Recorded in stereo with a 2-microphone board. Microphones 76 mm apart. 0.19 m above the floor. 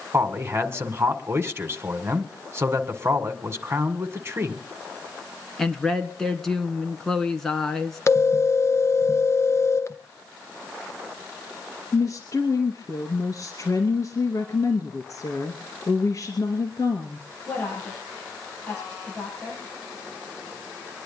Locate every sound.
0.1 s a man speaking: 30° right (ahead or behind), 2.0 m
5.6 s a woman speaking: 5° left (ahead or behind), 2 m
8.1 s a phone ringing: 40° left (ahead or behind), 1.6 m
11.9 s a woman speaking: 45° left (ahead or behind), 2.5 m
17.5 s a woman speaking: 20° left (ahead or behind), 7 m